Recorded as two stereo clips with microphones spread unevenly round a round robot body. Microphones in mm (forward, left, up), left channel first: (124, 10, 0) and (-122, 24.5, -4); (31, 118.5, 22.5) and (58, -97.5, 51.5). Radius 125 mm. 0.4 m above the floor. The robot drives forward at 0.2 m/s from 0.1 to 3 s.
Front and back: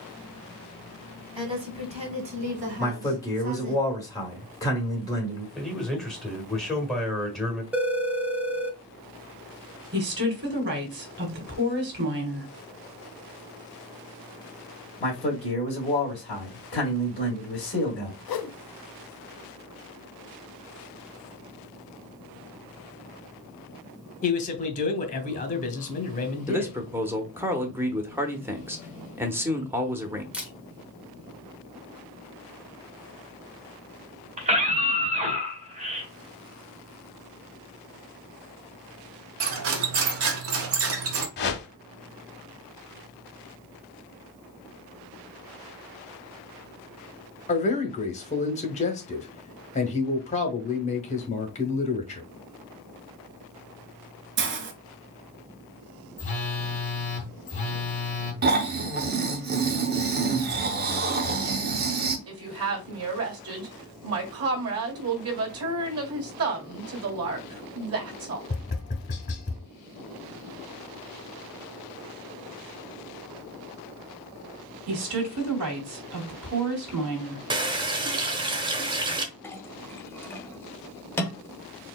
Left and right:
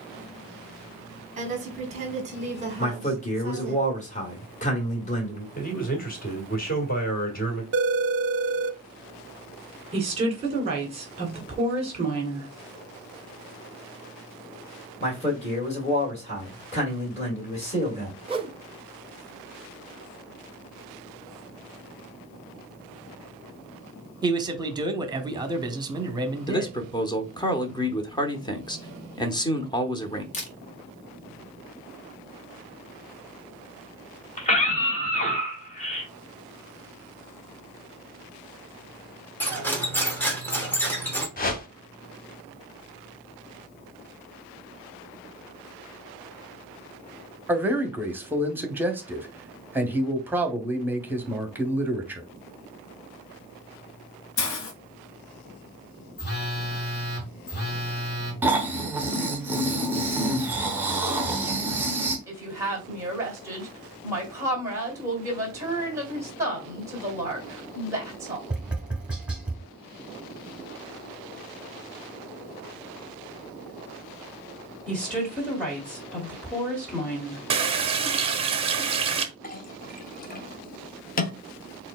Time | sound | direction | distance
1.4 | a woman speaking | 130° right | 1.4 m
2.8 | a man speaking | 65° left | 1.5 m
5.5 | a man speaking | 85° left | 1.8 m
7.7 | a phone ringing | 100° right | 0.5 m
9.9 | a woman speaking | 150° right | 1.9 m
15.0 | a man speaking | 50° left | 2 m
18.3 | a whoosh | 15° right | 0.6 m
24.2 | a man speaking | 15° right | 0.9 m
26.5 | a man speaking | 110° left | 0.8 m
30.3 | a camera shutter | 95° left | 1.3 m
34.4 | a scream | 125° left | 1.9 m
39.4 | cutlery clinking | 170° left | 1.0 m
41.4 | a whoosh | 45° left | 0.9 m
47.5 | a man speaking | 5° left | 0.9 m
54.4 | a hiss | 130° left | 0.9 m
56.2 | a phone buzzing | 55° left | 1.9 m
58.4 | snoring | 170° right | 0.7 m
62.3 | a woman speaking | 165° right | 1.9 m
68.5 | tapping | 10° left | 1.3 m
74.9 | a woman speaking | straight behind | 1.8 m
77.5 | a running tap | 135° right | 0.6 m
79.4 | a clink | 75° left | 0.8 m